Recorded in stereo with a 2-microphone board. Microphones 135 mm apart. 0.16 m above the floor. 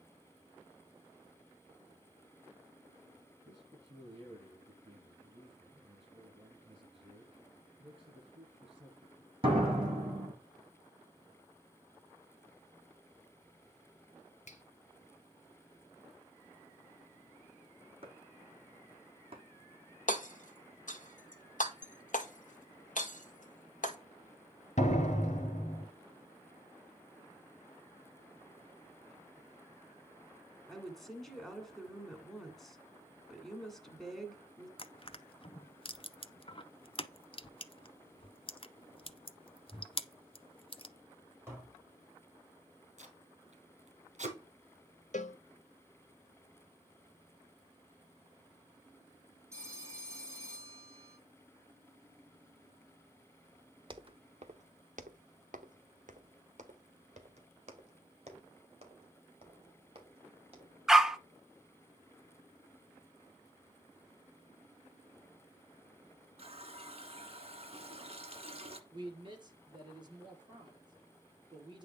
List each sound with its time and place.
3.5 s a man speaking: 40° right (ahead or behind), 6 m
9.4 s a door slam: 40° right (ahead or behind), 6 m
14.5 s a finger snap: 65° left (ahead or behind), 1.9 m
18.0 s chopping: 40° right (ahead or behind), 2.5 m
20.1 s hammering: 80° left, 1.5 m
24.8 s a door slam: 65° left (ahead or behind), 2.0 m
30.7 s a woman speaking: centre (ahead or behind), 1.9 m
34.8 s crushing: 45° left (ahead or behind), 0.6 m
41.5 s tapping: 15° right (ahead or behind), 4 m
43.0 s tape being pulled: 60° right (ahead or behind), 2.5 m
45.1 s a cowbell: 65° left (ahead or behind), 0.8 m
49.5 s a phone ringing: 20° right (ahead or behind), 3.5 m
53.9 s footsteps: 40° right (ahead or behind), 1.0 m; by 60.7 s 45° right (ahead or behind), 4.5 m
60.9 s a dog barking: 5° right (ahead or behind), 0.7 m
66.4 s a running tap: 45° right (ahead or behind), 1.4 m
68.9 s a man speaking: 35° right (ahead or behind), 3.5 m